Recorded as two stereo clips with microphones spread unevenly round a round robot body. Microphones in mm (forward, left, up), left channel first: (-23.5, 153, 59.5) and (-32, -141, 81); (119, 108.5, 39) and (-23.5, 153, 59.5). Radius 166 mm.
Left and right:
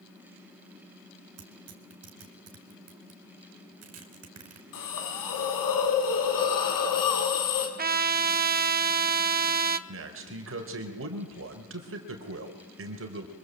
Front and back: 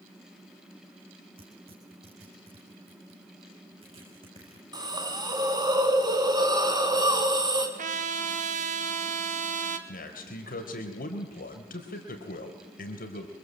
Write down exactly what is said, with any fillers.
Next, he cuts a wooden plug to fit the quilt into the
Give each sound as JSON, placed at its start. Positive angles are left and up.
{"t": 1.4, "sound": "tearing paper", "azimuth_deg": -130, "distance_m": 4.5}
{"t": 4.7, "sound": "a hiss", "azimuth_deg": 100, "distance_m": 5.5}
{"t": 7.8, "sound": "a trumpet", "azimuth_deg": -150, "distance_m": 1.3}
{"t": 9.9, "sound": "a man speaking", "azimuth_deg": -45, "distance_m": 4.0}